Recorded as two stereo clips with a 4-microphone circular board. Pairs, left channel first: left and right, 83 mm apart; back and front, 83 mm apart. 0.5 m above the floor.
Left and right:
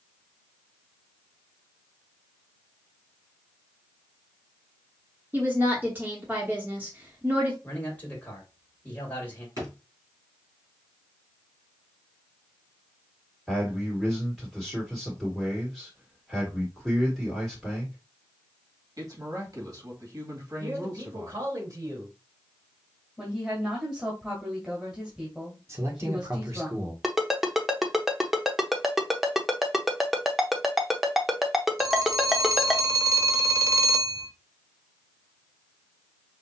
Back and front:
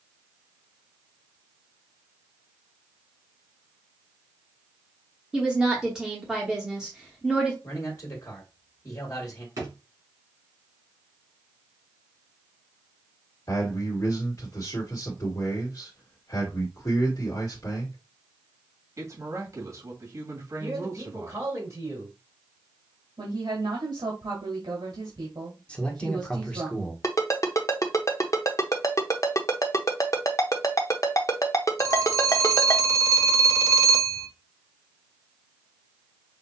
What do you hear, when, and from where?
5.3 s a woman speaking: 70° right, 1.2 m
7.6 s a man speaking: 155° left, 1.6 m
9.6 s a drawer: 45° right, 3 m
13.5 s a man speaking: 175° right, 1.7 m
19.0 s a woman speaking: 50° right, 2.5 m
20.6 s a man speaking: 45° right, 2.5 m
23.2 s a woman speaking: 10° right, 1.8 m
25.7 s a man speaking: 110° right, 1.1 m
27.0 s a ringtone: 175° right, 0.7 m
31.8 s a phone ringing: 45° right, 0.8 m